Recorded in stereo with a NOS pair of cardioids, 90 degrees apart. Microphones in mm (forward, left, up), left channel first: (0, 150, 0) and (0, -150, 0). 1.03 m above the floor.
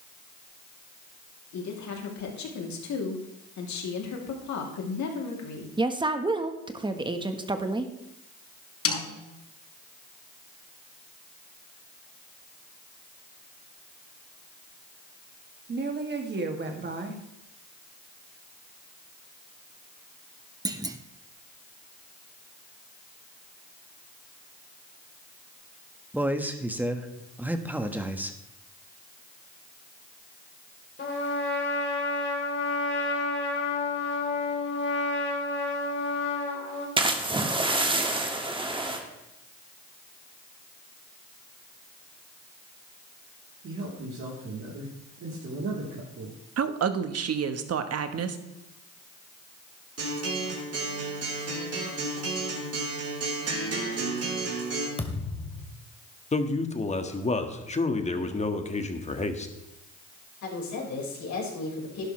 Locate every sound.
1.5 s a woman speaking: 65° left, 2.5 m
5.8 s a woman speaking: 15° right, 1.2 m
8.8 s a snare drum: 45° left, 7 m
15.7 s a woman speaking: 35° right, 2 m
20.6 s a clunk: 10° right, 0.9 m
26.1 s a man speaking: 5° right, 1.3 m
31.0 s a trumpet: 40° left, 3.5 m
37.0 s a splash: 15° right, 1.6 m
43.6 s a man speaking: 60° right, 3.5 m
46.6 s a woman speaking: 50° right, 1.2 m
50.0 s a guitar: 50° right, 4 m
55.0 s a thud: 20° left, 1.9 m
56.3 s a man speaking: 20° left, 1.5 m
60.4 s a woman speaking: 65° left, 5 m